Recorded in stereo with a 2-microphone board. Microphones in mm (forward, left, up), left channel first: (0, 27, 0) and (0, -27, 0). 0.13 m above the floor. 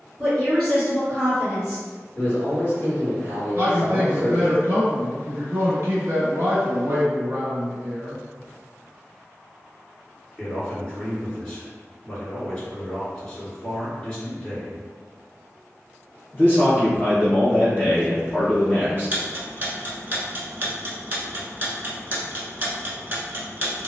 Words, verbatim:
with irresistible confidence. He was always thinking of having I can think of a better company if you're going to keep that rifle waved around in the air. He had often dreamed of this, but had always put it off to some far distant day. This occupied them all that day and part of the next.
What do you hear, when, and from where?
0.2 s a woman speaking: 20° left (ahead or behind), 1.7 m
2.1 s a man speaking: 35° left (ahead or behind), 2.0 m
3.5 s a man speaking: 45° right (ahead or behind), 1.8 m
10.4 s a man speaking: 25° left (ahead or behind), 1.9 m
16.3 s a man speaking: 35° left (ahead or behind), 1.4 m
19.1 s ticking: 40° right (ahead or behind), 0.7 m